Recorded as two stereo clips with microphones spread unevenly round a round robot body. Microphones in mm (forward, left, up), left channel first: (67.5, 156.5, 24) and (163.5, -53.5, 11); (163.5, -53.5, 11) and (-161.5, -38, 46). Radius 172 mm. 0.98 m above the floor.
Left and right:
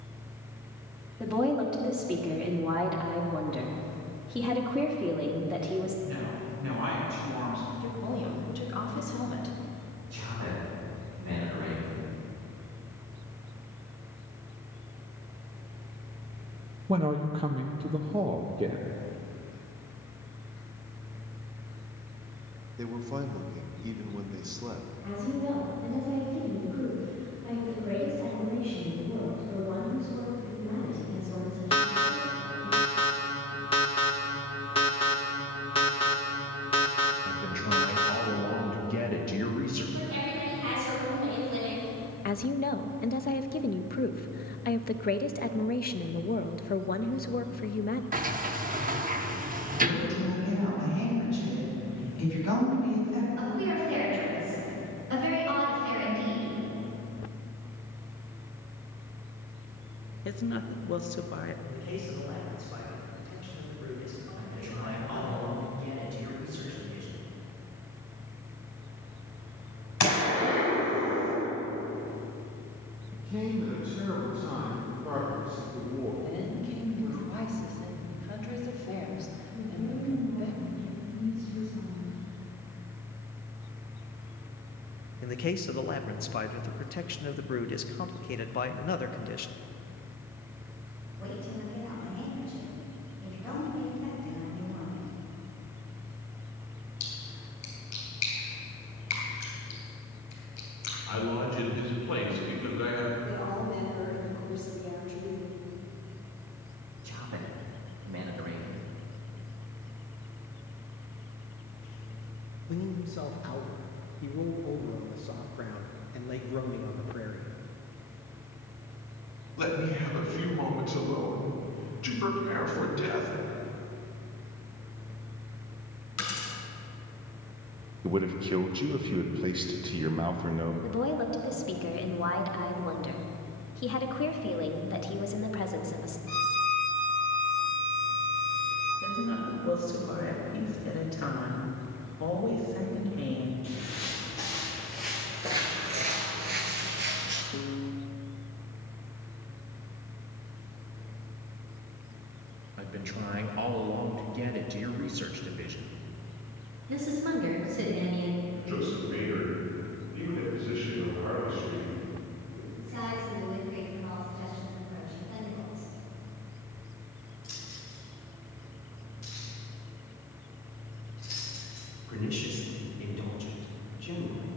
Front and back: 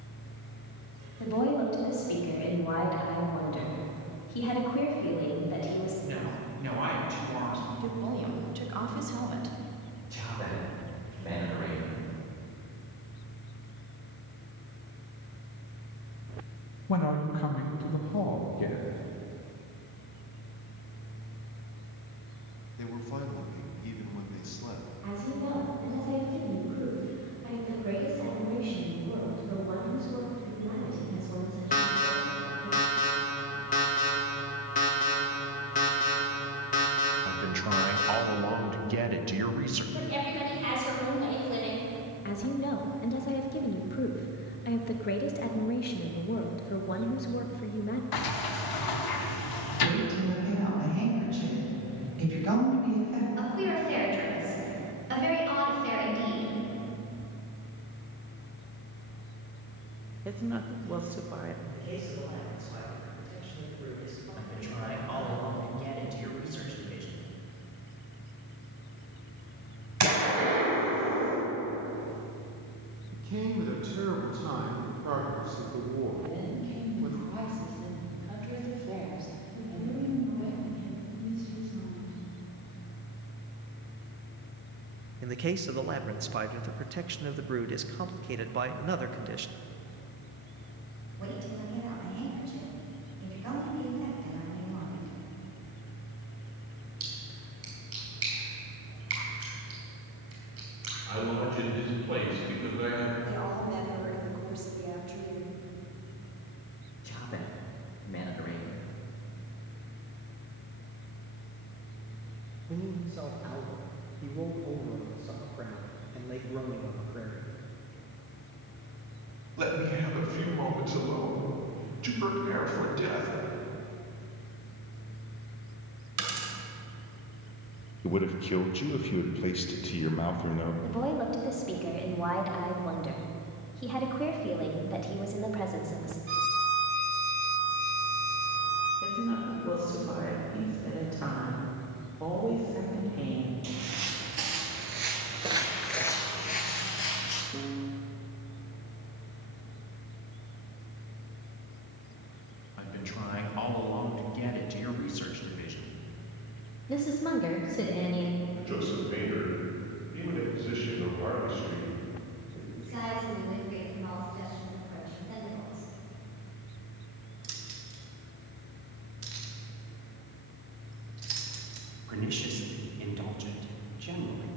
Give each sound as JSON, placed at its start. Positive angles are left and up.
{"t": 1.2, "sound": "a woman speaking", "azimuth_deg": 20, "distance_m": 1.6}
{"t": 6.0, "sound": "a woman speaking", "azimuth_deg": -125, "distance_m": 3.5}
{"t": 7.8, "sound": "a woman speaking", "azimuth_deg": 145, "distance_m": 1.8}
{"t": 10.1, "sound": "a man speaking", "azimuth_deg": -105, "distance_m": 4.5}
{"t": 16.9, "sound": "a man speaking", "azimuth_deg": 0, "distance_m": 0.8}
{"t": 22.8, "sound": "a man speaking", "azimuth_deg": 10, "distance_m": 1.0}
{"t": 25.0, "sound": "a woman speaking", "azimuth_deg": -145, "distance_m": 4.0}
{"t": 31.7, "sound": "an alarm", "azimuth_deg": 50, "distance_m": 2.0}
{"t": 37.2, "sound": "a man speaking", "azimuth_deg": 170, "distance_m": 0.9}
{"t": 39.9, "sound": "a woman speaking", "azimuth_deg": -115, "distance_m": 4.5}
{"t": 42.2, "sound": "a woman speaking", "azimuth_deg": 60, "distance_m": 0.8}
{"t": 48.1, "sound": "a sliding door", "azimuth_deg": -15, "distance_m": 0.8}
{"t": 49.8, "sound": "a woman speaking", "azimuth_deg": 150, "distance_m": 5.0}
{"t": 53.4, "sound": "a woman speaking", "azimuth_deg": -125, "distance_m": 4.5}
{"t": 60.2, "sound": "a woman speaking", "azimuth_deg": 90, "distance_m": 0.8}
{"t": 61.6, "sound": "a man speaking", "azimuth_deg": 110, "distance_m": 3.0}
{"t": 64.4, "sound": "a man speaking", "azimuth_deg": -95, "distance_m": 4.0}
{"t": 70.0, "sound": "a gunshot", "azimuth_deg": 130, "distance_m": 4.5}
{"t": 73.1, "sound": "a man speaking", "azimuth_deg": -150, "distance_m": 1.2}
{"t": 76.2, "sound": "a woman speaking", "azimuth_deg": 100, "distance_m": 2.5}
{"t": 79.5, "sound": "a woman speaking", "azimuth_deg": -160, "distance_m": 4.5}
{"t": 85.2, "sound": "a man speaking", "azimuth_deg": 130, "distance_m": 0.5}
{"t": 91.2, "sound": "a woman speaking", "azimuth_deg": -160, "distance_m": 5.0}
{"t": 97.0, "sound": "a splash", "azimuth_deg": 125, "distance_m": 4.0}
{"t": 101.1, "sound": "a man speaking", "azimuth_deg": 115, "distance_m": 2.5}
{"t": 103.2, "sound": "a woman speaking", "azimuth_deg": -175, "distance_m": 3.0}
{"t": 107.0, "sound": "a man speaking", "azimuth_deg": -60, "distance_m": 1.1}
{"t": 112.7, "sound": "a man speaking", "azimuth_deg": 90, "distance_m": 0.8}
{"t": 119.6, "sound": "a man speaking", "azimuth_deg": 135, "distance_m": 2.5}
{"t": 126.2, "sound": "a dropped coin", "azimuth_deg": 155, "distance_m": 2.0}
{"t": 128.0, "sound": "a man speaking", "azimuth_deg": -35, "distance_m": 0.8}
{"t": 130.8, "sound": "a woman speaking", "azimuth_deg": 85, "distance_m": 1.4}
{"t": 136.3, "sound": "a violin", "azimuth_deg": 165, "distance_m": 3.5}
{"t": 139.0, "sound": "a woman speaking", "azimuth_deg": 90, "distance_m": 2.0}
{"t": 143.6, "sound": "footsteps", "azimuth_deg": 180, "distance_m": 1.8}
{"t": 147.5, "sound": "a piano", "azimuth_deg": 85, "distance_m": 0.8}
{"t": 152.8, "sound": "a man speaking", "azimuth_deg": -25, "distance_m": 1.3}
{"t": 156.9, "sound": "a woman speaking", "azimuth_deg": -80, "distance_m": 1.3}
{"t": 158.6, "sound": "a man speaking", "azimuth_deg": -110, "distance_m": 5.0}
{"t": 162.8, "sound": "a woman speaking", "azimuth_deg": -135, "distance_m": 4.5}
{"t": 167.4, "sound": "keys jangling", "azimuth_deg": -175, "distance_m": 1.9}
{"t": 172.1, "sound": "a woman speaking", "azimuth_deg": 165, "distance_m": 2.0}